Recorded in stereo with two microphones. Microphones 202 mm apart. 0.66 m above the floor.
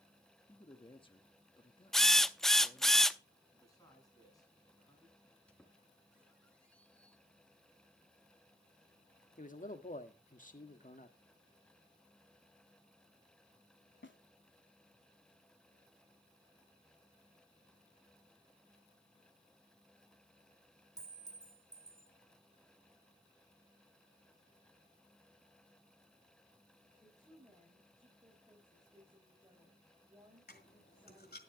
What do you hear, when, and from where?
0.5 s a man speaking: 25° left (ahead or behind), 1.2 m
1.9 s a drill: centre (ahead or behind), 0.5 m
3.5 s a man speaking: 15° left (ahead or behind), 6 m
5.2 s a squeak: 5° left (ahead or behind), 2.5 m
9.4 s a man speaking: 40° left (ahead or behind), 1.4 m
14.0 s a snare drum: 70° left (ahead or behind), 1.1 m
21.0 s a clink: 15° left (ahead or behind), 1.9 m
27.0 s a woman speaking: 15° right (ahead or behind), 4 m
30.5 s cutlery clinking: 50° left (ahead or behind), 1.8 m